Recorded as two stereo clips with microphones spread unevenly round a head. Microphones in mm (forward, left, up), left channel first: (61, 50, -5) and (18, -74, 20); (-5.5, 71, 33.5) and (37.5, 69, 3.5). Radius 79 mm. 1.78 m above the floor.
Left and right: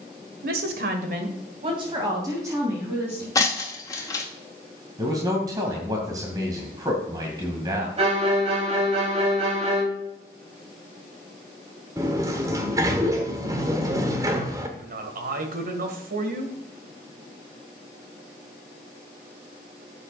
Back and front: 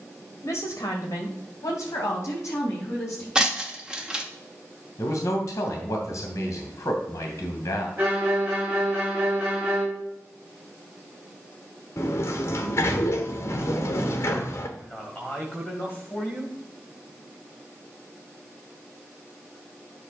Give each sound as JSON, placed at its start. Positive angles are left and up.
{"t": 0.4, "sound": "a woman speaking", "azimuth_deg": -115, "distance_m": 1.5}
{"t": 3.4, "sound": "breaking glass", "azimuth_deg": 140, "distance_m": 1.0}
{"t": 5.0, "sound": "a man speaking", "azimuth_deg": 180, "distance_m": 2.5}
{"t": 8.0, "sound": "a violin", "azimuth_deg": -70, "distance_m": 3.5}
{"t": 12.0, "sound": "a sliding door", "azimuth_deg": 180, "distance_m": 1.0}
{"t": 14.8, "sound": "a man speaking", "azimuth_deg": -100, "distance_m": 1.8}